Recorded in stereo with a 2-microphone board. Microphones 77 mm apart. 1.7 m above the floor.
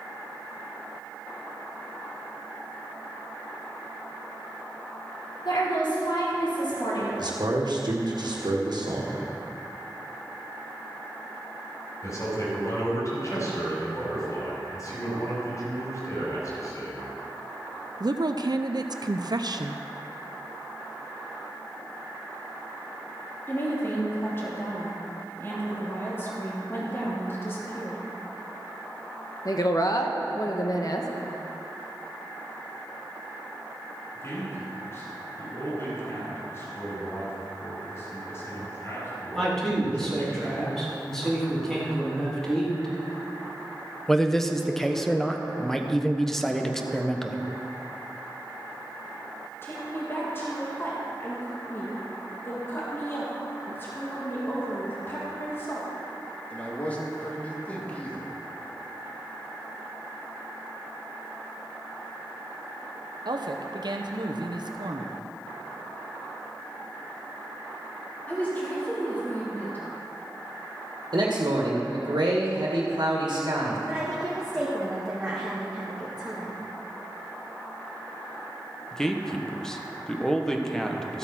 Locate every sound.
5.5 s a woman speaking: 80° left, 4.5 m
7.2 s a man speaking: 65° right (ahead or behind), 1.8 m
12.0 s a man speaking: 45° left (ahead or behind), 5 m
18.0 s a woman speaking: 60° right (ahead or behind), 0.6 m
23.5 s a woman speaking: 30° left (ahead or behind), 2.5 m
29.4 s a woman speaking: 50° left (ahead or behind), 1.2 m
34.1 s a man speaking: 35° left (ahead or behind), 5 m
39.4 s a man speaking: 5° left (ahead or behind), 3.5 m
44.1 s a man speaking: 5° left (ahead or behind), 0.8 m
49.6 s a woman speaking: 30° left (ahead or behind), 2 m
56.5 s a man speaking: 20° left (ahead or behind), 2 m
63.2 s a man speaking: 65° right (ahead or behind), 1.1 m
68.3 s a woman speaking: 20° left (ahead or behind), 3 m
71.1 s a man speaking: 75° right (ahead or behind), 1.9 m
73.9 s a woman speaking: 10° right (ahead or behind), 1.4 m
78.9 s a man speaking: 5° left (ahead or behind), 1.0 m